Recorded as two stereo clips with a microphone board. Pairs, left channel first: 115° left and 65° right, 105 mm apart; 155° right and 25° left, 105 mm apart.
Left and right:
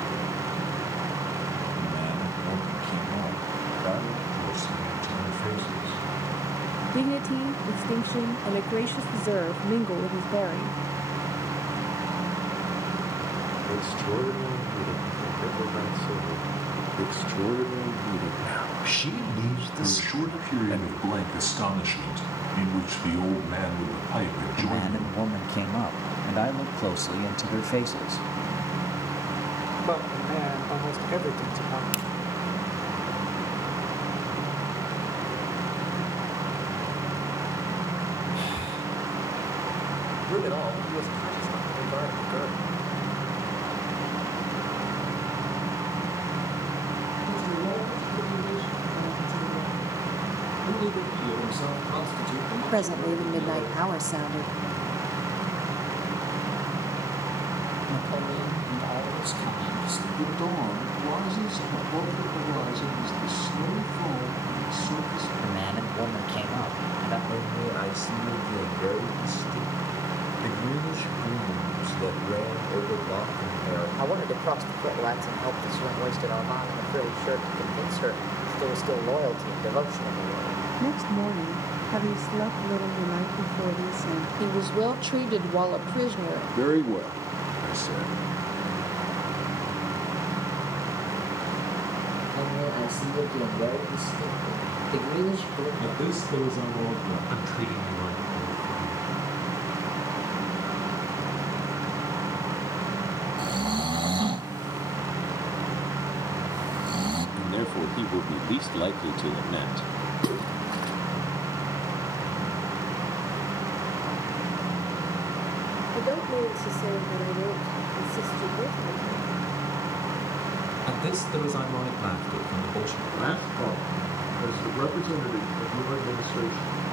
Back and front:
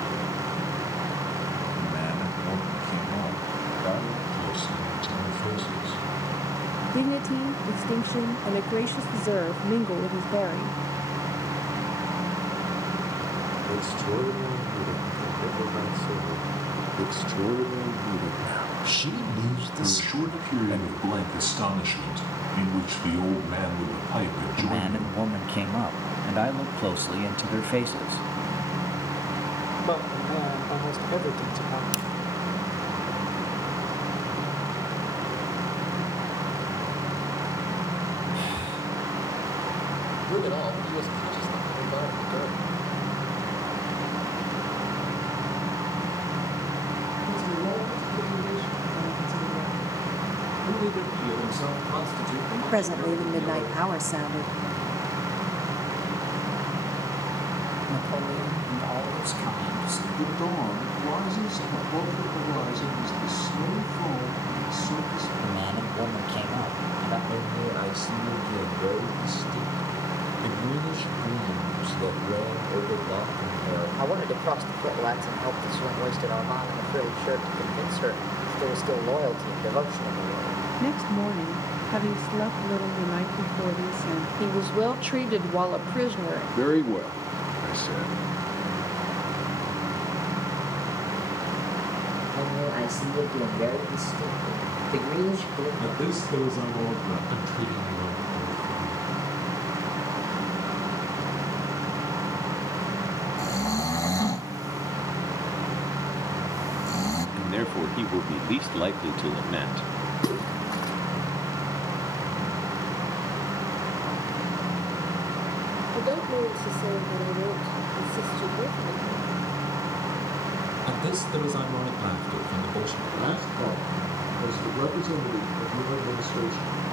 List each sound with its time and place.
1.8 s a man speaking: 85° right, 4 m; by 6.0 s 140° right, 4.5 m
6.9 s a woman speaking: 160° left, 0.6 m
13.7 s a man speaking: 10° left, 3 m
17.0 s a man speaking: 5° left, 1.3 m
18.4 s a man speaking: 40° left, 2.5 m
19.8 s a man speaking: 5° right, 6 m
24.6 s a man speaking: 80° left, 1.1 m
29.9 s a man speaking: 135° right, 2.5 m
31.9 s a finger snap: 5° left, 1.4 m
38.3 s breathing: 15° right, 10 m
40.3 s a man speaking: 135° right, 3 m
47.3 s a woman speaking: 70° right, 9 m
50.7 s a man speaking: 35° right, 6 m
52.7 s a woman speaking: 30° right, 1.3 m
57.9 s a man speaking: 45° right, 4 m
60.1 s a man speaking: 105° right, 4.5 m
65.4 s a man speaking: 10° left, 3 m
67.3 s a man speaking: 45° left, 2.5 m
74.0 s a man speaking: 20° right, 1.9 m
80.8 s a woman speaking: 85° right, 0.6 m
84.4 s a woman speaking: 50° right, 1.1 m
86.6 s a man speaking: 95° right, 1.0 m
92.3 s a man speaking: 35° right, 9 m
95.8 s a man speaking: 75° right, 7.5 m
97.3 s a man speaking: 15° left, 6 m
103.4 s snoring: 105° right, 0.7 m
107.4 s a man speaking: 95° left, 0.9 m
110.2 s a splash: 110° right, 2.5 m
116.0 s a woman speaking: 50° left, 2.5 m
120.9 s a man speaking: 40° left, 3 m
123.1 s a man speaking: 35° left, 8.5 m